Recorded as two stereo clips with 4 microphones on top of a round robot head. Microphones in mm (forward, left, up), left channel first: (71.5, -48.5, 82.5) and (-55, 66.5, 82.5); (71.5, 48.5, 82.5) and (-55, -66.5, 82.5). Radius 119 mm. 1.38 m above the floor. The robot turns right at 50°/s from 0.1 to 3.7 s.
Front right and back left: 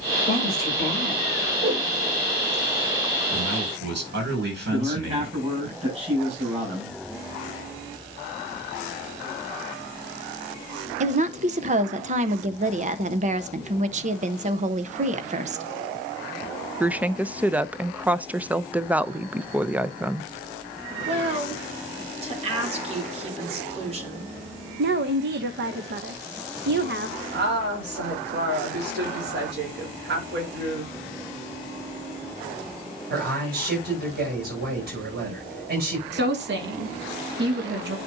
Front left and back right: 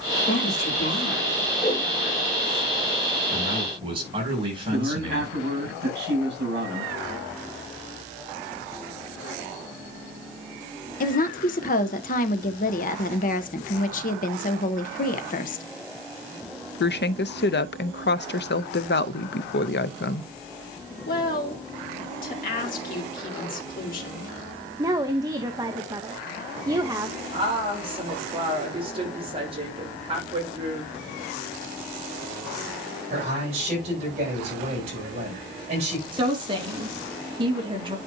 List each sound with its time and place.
0.3 s a woman speaking: straight ahead, 6.5 m; by 1.2 s 50° left, 6.5 m
1.6 s a whoosh: 100° left, 5 m; by 1.9 s 115° left, 5 m
3.3 s a man speaking: 140° left, 6 m; by 5.7 s 160° left, 6 m
4.7 s a man speaking: 165° right, 7 m
11.0 s a woman speaking: 90° left, 0.8 m
16.8 s a woman speaking: 55° left, 0.6 m
20.9 s a woman speaking: 85° left, 3.5 m
24.8 s a woman speaking: 150° left, 0.9 m
27.3 s a woman speaking: 160° left, 4 m
33.1 s a man speaking: 170° left, 7.5 m
36.1 s a woman speaking: 160° left, 2.5 m